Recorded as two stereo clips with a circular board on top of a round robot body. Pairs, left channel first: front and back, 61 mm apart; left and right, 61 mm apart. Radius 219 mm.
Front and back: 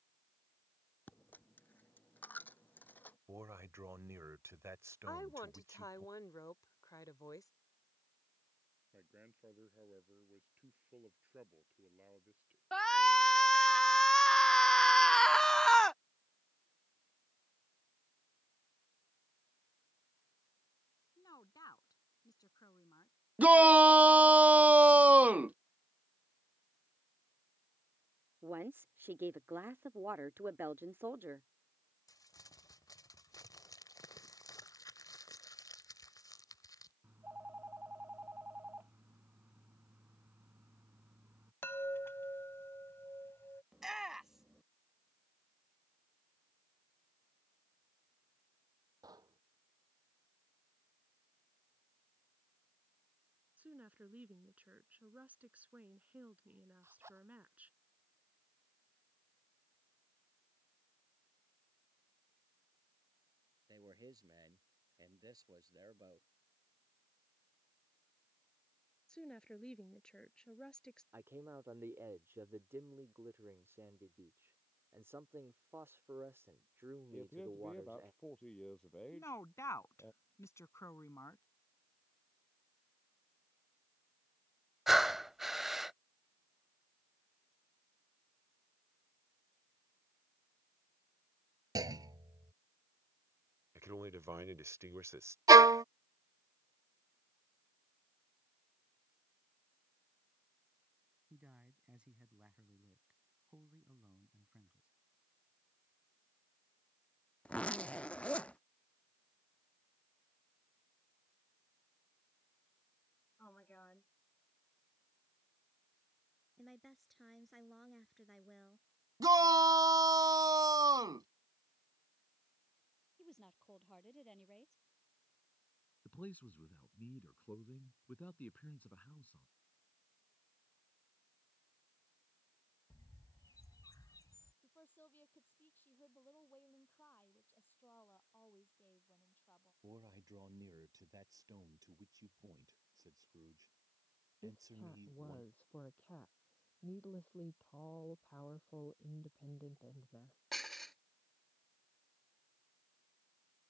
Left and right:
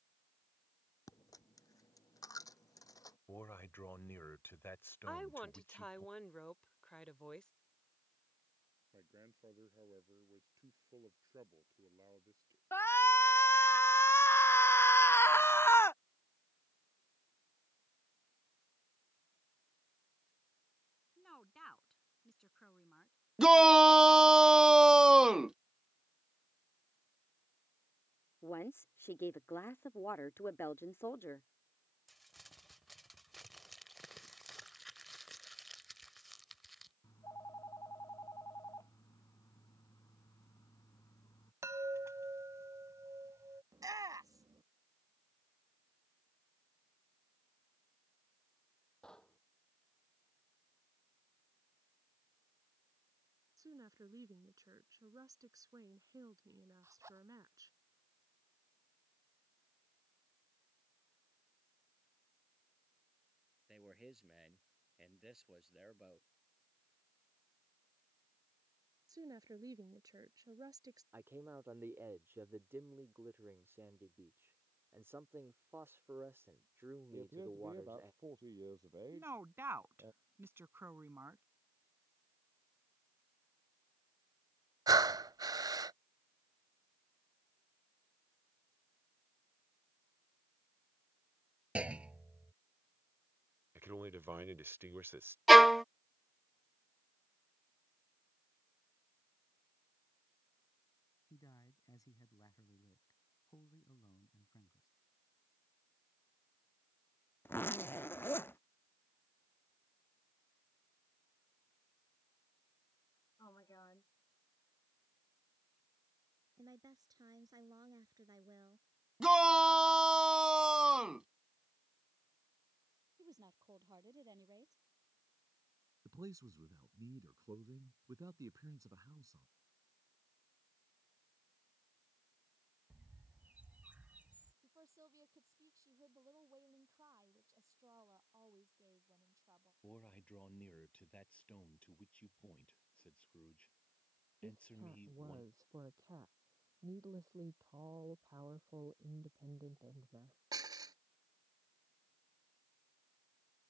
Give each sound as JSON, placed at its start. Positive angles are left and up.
{"t": 1.1, "sound": "a dropped coin", "azimuth_deg": 65}
{"t": 3.3, "sound": "a man speaking", "azimuth_deg": 140}
{"t": 5.1, "sound": "a woman speaking", "azimuth_deg": 15}
{"t": 8.9, "sound": "a man speaking", "azimuth_deg": -110}
{"t": 12.7, "sound": "a shout", "azimuth_deg": 80}
{"t": 21.2, "sound": "a woman speaking", "azimuth_deg": 5}
{"t": 23.4, "sound": "a shout", "azimuth_deg": -155}
{"t": 28.4, "sound": "a woman speaking", "azimuth_deg": 135}
{"t": 32.1, "sound": "crumpling", "azimuth_deg": 0}
{"t": 37.0, "sound": "a phone ringing", "azimuth_deg": 120}
{"t": 41.6, "sound": "a chime", "azimuth_deg": -50}
{"t": 43.7, "sound": "a shout", "azimuth_deg": -95}
{"t": 49.0, "sound": "knocking", "azimuth_deg": 170}
{"t": 53.6, "sound": "a woman speaking", "azimuth_deg": -110}
{"t": 56.8, "sound": "a zipper", "azimuth_deg": -135}
{"t": 63.7, "sound": "a man speaking", "azimuth_deg": -175}
{"t": 69.1, "sound": "a woman speaking", "azimuth_deg": -75}
{"t": 71.1, "sound": "a man speaking", "azimuth_deg": -135}
{"t": 77.1, "sound": "a man speaking", "azimuth_deg": -75}
{"t": 79.1, "sound": "a woman speaking", "azimuth_deg": -40}
{"t": 84.9, "sound": "breathing", "azimuth_deg": -95}
{"t": 91.8, "sound": "a clunk", "azimuth_deg": -160}
{"t": 93.8, "sound": "a man speaking", "azimuth_deg": -140}
{"t": 95.5, "sound": "a violin", "azimuth_deg": 180}
{"t": 101.3, "sound": "a man speaking", "azimuth_deg": 110}
{"t": 107.5, "sound": "a zipper", "azimuth_deg": 60}
{"t": 113.4, "sound": "a woman speaking", "azimuth_deg": 65}
{"t": 116.6, "sound": "a woman speaking", "azimuth_deg": -85}
{"t": 119.2, "sound": "a shout", "azimuth_deg": -170}
{"t": 123.2, "sound": "a woman speaking", "azimuth_deg": -80}
{"t": 126.0, "sound": "a man speaking", "azimuth_deg": -65}
{"t": 132.9, "sound": "a bird", "azimuth_deg": -25}
{"t": 134.6, "sound": "a woman speaking", "azimuth_deg": -60}
{"t": 139.8, "sound": "a man speaking", "azimuth_deg": 160}
{"t": 144.4, "sound": "a woman speaking", "azimuth_deg": -65}
{"t": 150.5, "sound": "dishes clattering", "azimuth_deg": -85}